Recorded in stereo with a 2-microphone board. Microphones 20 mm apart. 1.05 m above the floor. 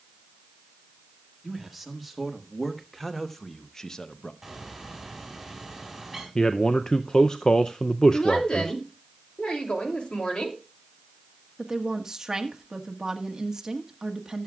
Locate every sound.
1.4 s a man speaking: 5° right (ahead or behind), 2.0 m; by 4.3 s 45° left (ahead or behind), 0.8 m
4.4 s a bird: 5° right (ahead or behind), 3.5 m
6.3 s a man speaking: 40° left (ahead or behind), 0.5 m
8.1 s a woman speaking: 60° left (ahead or behind), 3 m
11.6 s a woman speaking: 25° right (ahead or behind), 1.3 m